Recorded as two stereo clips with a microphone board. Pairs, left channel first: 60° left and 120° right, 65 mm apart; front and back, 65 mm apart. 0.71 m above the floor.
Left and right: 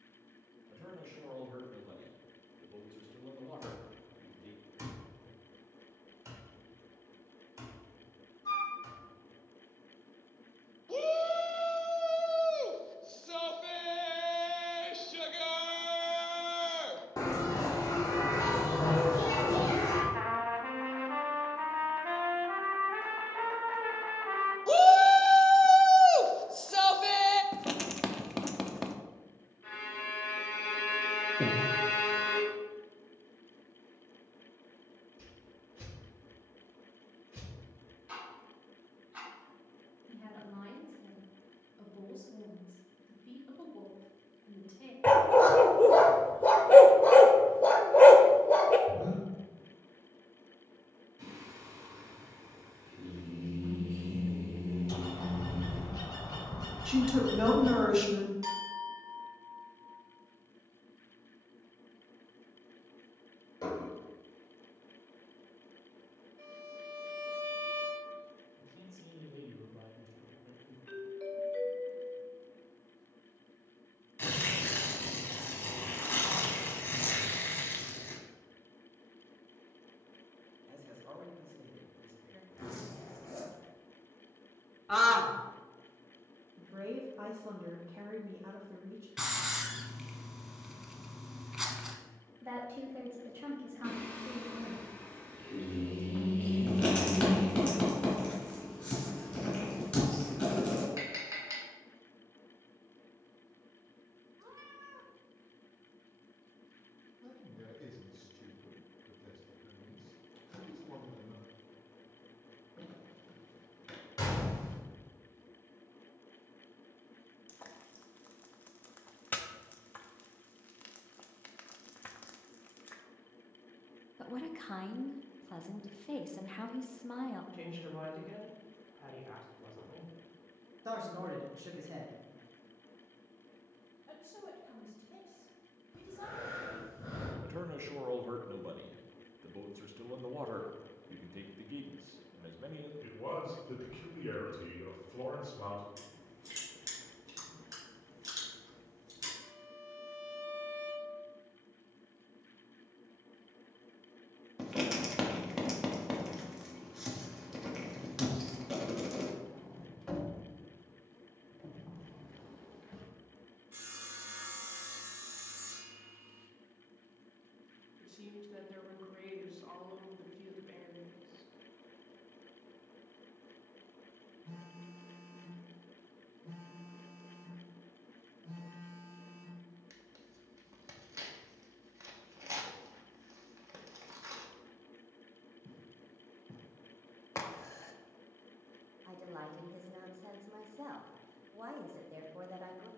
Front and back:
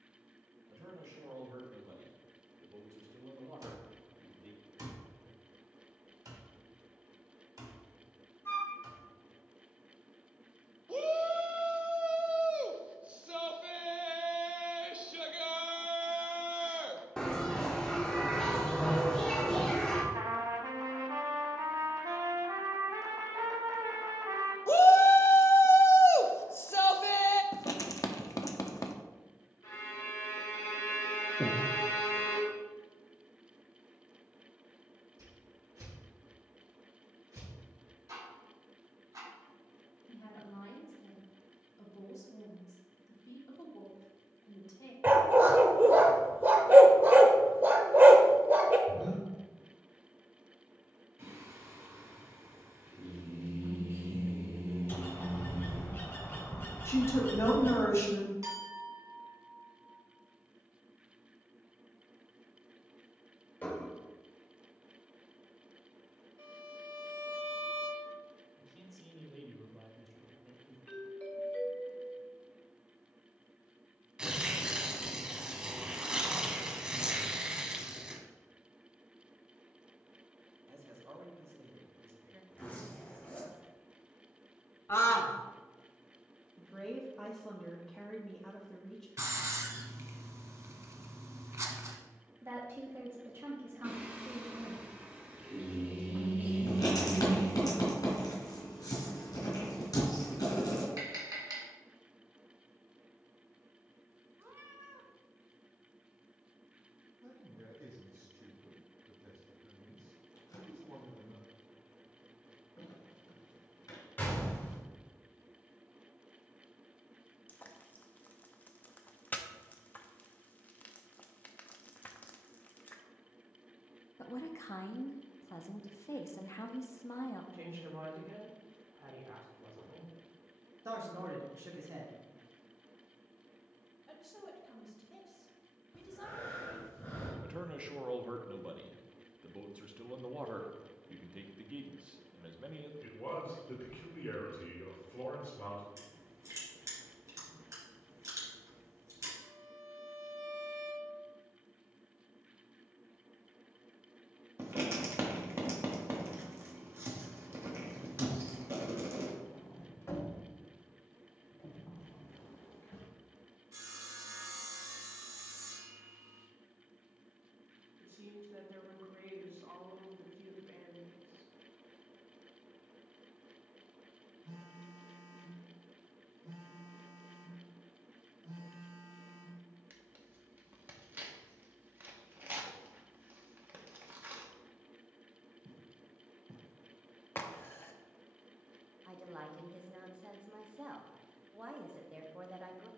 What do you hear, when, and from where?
0.7 s a man speaking: 165° right, 3 m; by 4.6 s 115° left, 1.5 m
3.6 s an alarm clock: 160° right, 1.4 m
8.4 s a flute: 45° left, 2 m
10.9 s a shout: 130° left, 0.6 m
17.2 s a bell: 80° left, 1.3 m
20.1 s a trumpet: straight behind, 1.0 m
24.7 s a shout: 15° right, 0.5 m
27.5 s writing: 25° right, 0.6 m
29.6 s a violin: 5° left, 2.5 m
31.4 s breathing: 45° right, 0.8 m
35.2 s a whoosh: 175° right, 3.5 m
38.1 s ticking: 175° left, 1.5 m
40.1 s a woman speaking: straight ahead, 1.8 m
45.0 s a dog barking: 125° left, 0.7 m
48.9 s breathing: 90° left, 1.6 m
51.2 s singing: 145° right, 2.5 m
54.9 s a bird: 55° left, 1.1 m
56.9 s a woman speaking: 40° right, 1.6 m
58.4 s a clink: 150° right, 3.5 m
63.6 s dishes clattering: 60° left, 1.7 m
66.4 s a violin: 165° right, 2.5 m
68.6 s a man speaking: 90° right, 1.3 m
70.9 s a doorbell: 20° left, 0.9 m
74.2 s tearing paper: 105° left, 0.8 m
80.7 s a man speaking: 160° right, 1.2 m
82.5 s a zipper: 60° left, 2 m
84.9 s a scream: 35° right, 1.0 m
86.6 s a woman speaking: 90° right, 0.8 m
89.2 s a hiss: 155° left, 0.9 m
92.4 s a woman speaking: 155° right, 1.2 m
93.8 s singing: 120° left, 1.1 m
96.7 s writing: 10° right, 3 m
101.0 s tapping: 165° right, 1.9 m
104.4 s a cat meowing: 135° right, 1.2 m
107.2 s a man speaking: 150° left, 3 m
110.3 s a drawer: 20° right, 2 m
114.2 s a gunshot: 55° left, 2.5 m
117.5 s frying: 30° left, 0.5 m
124.2 s a woman speaking: 15° right, 0.7 m
127.5 s a woman speaking: 135° left, 1.9 m
130.8 s a man speaking: 145° right, 1.5 m
134.1 s a woman speaking: 95° left, 1.5 m
135.9 s breathing: 50° left, 2.5 m
137.4 s a man speaking: 115° right, 0.7 m
143.0 s a man speaking: 55° left, 2.5 m
146.0 s crushing: 145° right, 3.5 m
149.4 s a violin: straight behind, 1.0 m
154.6 s writing: 160° left, 1.1 m
159.4 s a sliding door: 20° right, 0.9 m
163.7 s sawing: 165° right, 1.0 m
168.0 s a woman speaking: 170° left, 1.0 m
174.4 s a phone buzzing: straight behind, 2.5 m
179.9 s tearing paper: 130° right, 0.8 m
185.7 s footsteps: 175° right, 2 m; by 186.8 s 170° left, 1.8 m
187.3 s a crack: 40° left, 0.6 m
189.1 s a woman speaking: 115° right, 0.9 m